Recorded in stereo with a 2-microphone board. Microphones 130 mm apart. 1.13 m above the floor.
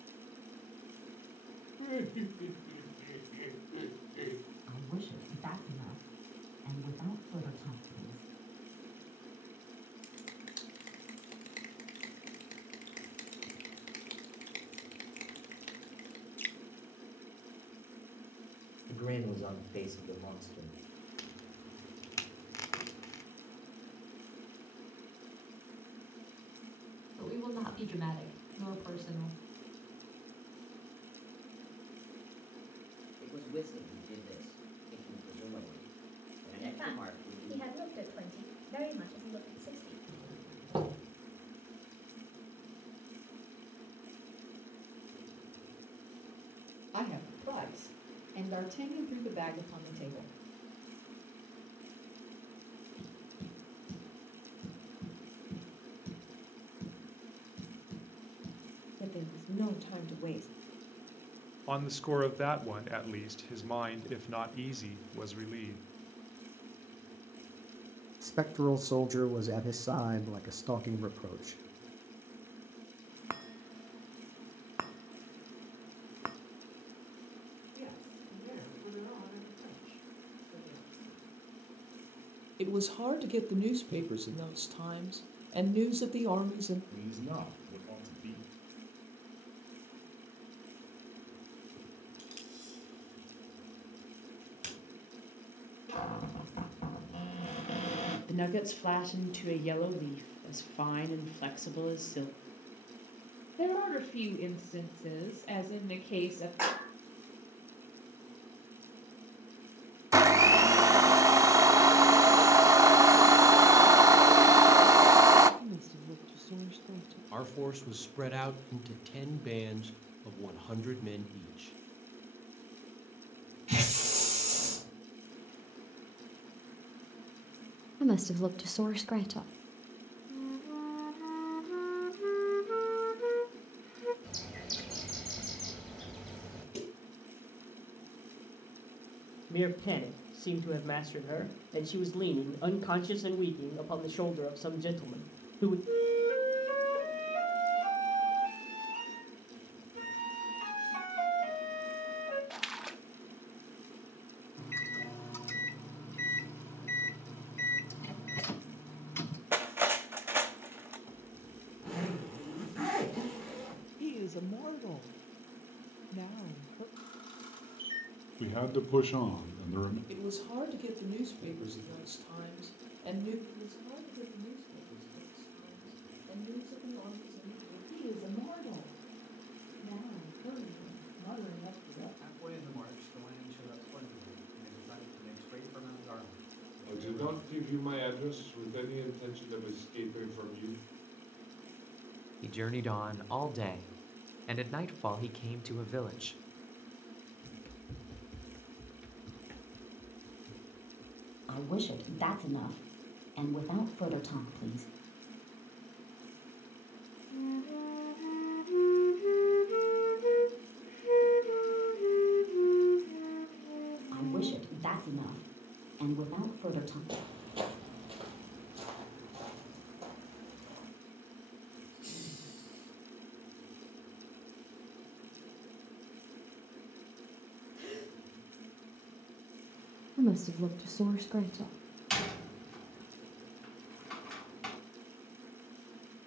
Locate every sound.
1.8 s laughter: 55° left (ahead or behind), 1.6 m
4.7 s a woman speaking: 10° right (ahead or behind), 5.5 m
10.0 s a finger snap: 80° left, 1.4 m
16.4 s dripping: 15° left (ahead or behind), 0.7 m
18.9 s a man speaking: 70° left (ahead or behind), 1.9 m
21.2 s a crack: 25° left (ahead or behind), 1.0 m
27.2 s a woman speaking: 5° right (ahead or behind), 3.5 m
33.2 s a man speaking: 5° left (ahead or behind), 1.7 m
36.6 s a woman speaking: 15° right (ahead or behind), 5.5 m
40.1 s a doorbell: 40° right (ahead or behind), 1.6 m
46.9 s a woman speaking: 65° right (ahead or behind), 2.5 m
53.0 s tapping: 15° right (ahead or behind), 3 m
59.0 s a woman speaking: 55° left (ahead or behind), 1.4 m
61.7 s a man speaking: centre (ahead or behind), 1.0 m
68.2 s a man speaking: 25° right (ahead or behind), 0.5 m
73.3 s a chime: 20° right (ahead or behind), 0.7 m
77.7 s a woman speaking: 80° right, 5 m
82.6 s a woman speaking: 50° right (ahead or behind), 1.0 m
86.9 s a man speaking: 75° right (ahead or behind), 1.6 m
92.2 s tape being pulled: 70° right (ahead or behind), 3.5 m
95.9 s a cupboard door: 60° left (ahead or behind), 1.9 m
98.3 s a woman speaking: 75° left (ahead or behind), 1.4 m
103.6 s a woman speaking: 60° left (ahead or behind), 1.1 m
106.6 s a clap: 15° right (ahead or behind), 5.5 m
110.1 s a blender: 25° right (ahead or behind), 0.7 m
115.6 s a woman speaking: 50° right (ahead or behind), 0.8 m
117.3 s a man speaking: centre (ahead or behind), 1.1 m
123.7 s a hiss: 60° right (ahead or behind), 3 m
128.0 s a woman speaking: centre (ahead or behind), 0.8 m
130.3 s a flute: 5° left (ahead or behind), 0.5 m
134.2 s a bird: centre (ahead or behind), 3 m
136.8 s a snare drum: 55° left (ahead or behind), 4 m
139.5 s a man speaking: 30° left (ahead or behind), 1.2 m
145.9 s a flute: 75° right (ahead or behind), 3.5 m
152.5 s a splash: centre (ahead or behind), 0.6 m
154.6 s a microwave: 20° left (ahead or behind), 0.6 m
159.5 s cutlery clinking: 15° right (ahead or behind), 0.9 m
161.1 s a zipper: 5° left (ahead or behind), 3.5 m
164.0 s a woman speaking: 55° left (ahead or behind), 0.6 m
167.0 s a camera shutter: 40° left (ahead or behind), 3 m
168.4 s a man speaking: 45° left (ahead or behind), 1.1 m
170.1 s a woman speaking: 50° right (ahead or behind), 2.5 m
173.5 s a woman speaking: 55° right (ahead or behind), 2.5 m
177.9 s a woman speaking: 60° left (ahead or behind), 1.8 m
182.2 s a man speaking: 15° right (ahead or behind), 5 m
186.9 s a man speaking: 55° right (ahead or behind), 3.5 m
192.4 s a man speaking: 5° left (ahead or behind), 0.9 m
197.4 s running footsteps: 15° left (ahead or behind), 1.5 m; by 202.2 s 25° right (ahead or behind), 3 m
201.5 s a woman speaking: 50° left (ahead or behind), 1.8 m
207.3 s a flute: 75° left (ahead or behind), 0.6 m
214.1 s a woman speaking: 55° right (ahead or behind), 2.5 m
217.1 s footsteps: 35° right (ahead or behind), 1.4 m; by 220.9 s 50° right (ahead or behind), 3 m
221.9 s laughter: 80° left, 1.9 m
227.8 s a gasp: 20° right (ahead or behind), 4.5 m
230.2 s a woman speaking: 20° right (ahead or behind), 0.9 m
232.1 s a door slam: centre (ahead or behind), 4.5 m